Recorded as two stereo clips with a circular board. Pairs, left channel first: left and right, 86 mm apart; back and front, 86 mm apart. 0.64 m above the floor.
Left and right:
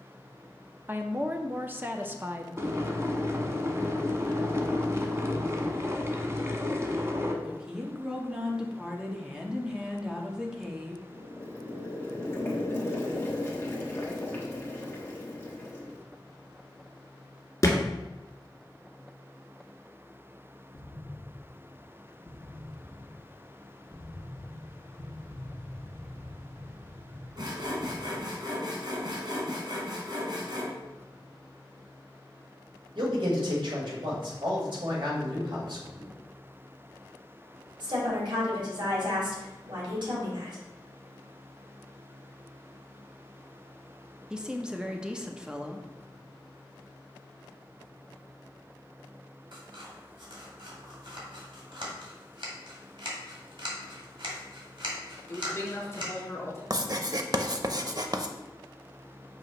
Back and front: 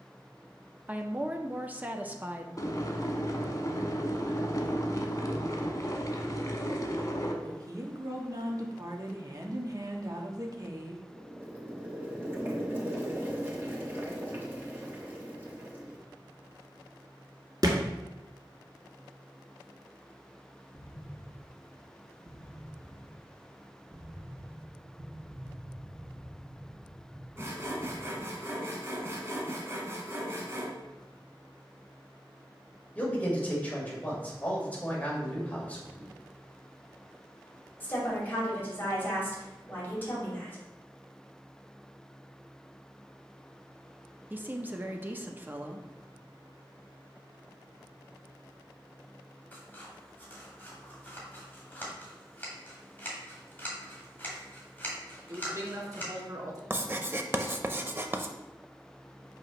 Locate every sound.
0.9 s a woman speaking: 50° right, 0.7 m
2.6 s boiling: 140° right, 0.8 m
7.4 s a woman speaking: 10° right, 1.0 m
11.1 s boiling: 45° left, 1.3 m
17.6 s a thud: 40° left, 1.3 m
20.7 s an explosion: 45° left, 1.1 m
27.4 s sawing: 60° right, 1.5 m
33.0 s a man speaking: 110° right, 2 m
37.8 s a woman speaking: 115° right, 2.5 m
44.3 s a woman speaking: 25° right, 0.6 m
49.5 s scissors: 110° right, 1.8 m
55.3 s a man speaking: 35° left, 1.2 m
56.7 s writing: 60° right, 0.5 m